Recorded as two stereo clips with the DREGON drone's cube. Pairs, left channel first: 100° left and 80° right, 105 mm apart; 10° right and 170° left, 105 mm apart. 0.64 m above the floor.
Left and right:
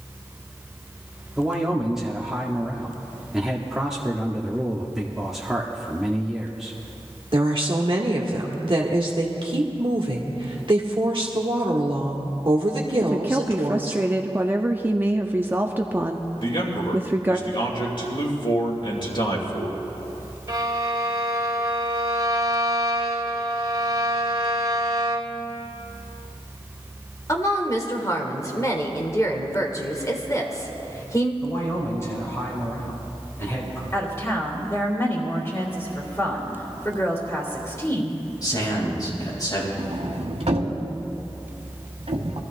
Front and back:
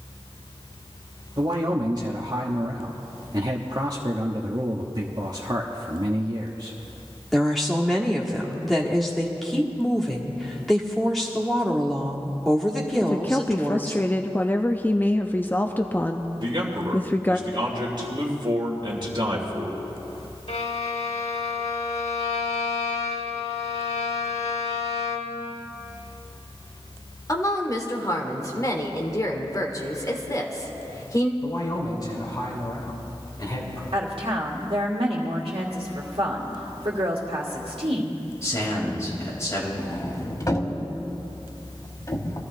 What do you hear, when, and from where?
1.4 s a man speaking: 165° right, 1.0 m
7.3 s a woman speaking: 100° right, 1.5 m
13.0 s a woman speaking: 60° right, 0.6 m
16.4 s a man speaking: 130° left, 2.5 m
20.5 s a violin: 25° right, 1.0 m
27.3 s a woman speaking: 45° left, 1.7 m
31.4 s a man speaking: 40° left, 2.5 m
33.9 s a woman speaking: 160° left, 2.5 m
38.4 s a man speaking: 50° left, 4 m
39.8 s a sliding door: 65° right, 1.2 m